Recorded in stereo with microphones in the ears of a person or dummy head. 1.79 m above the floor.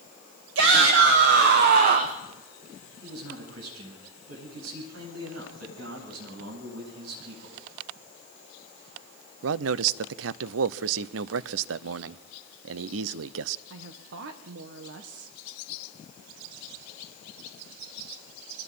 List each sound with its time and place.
0.6 s a shout: 75° right (ahead or behind), 1.6 m; by 2.2 s 40° right (ahead or behind), 1.3 m
3.0 s a man speaking: 85° right, 9 m
9.4 s a man speaking: 75° right (ahead or behind), 0.7 m
13.7 s a woman speaking: 75° right (ahead or behind), 1.4 m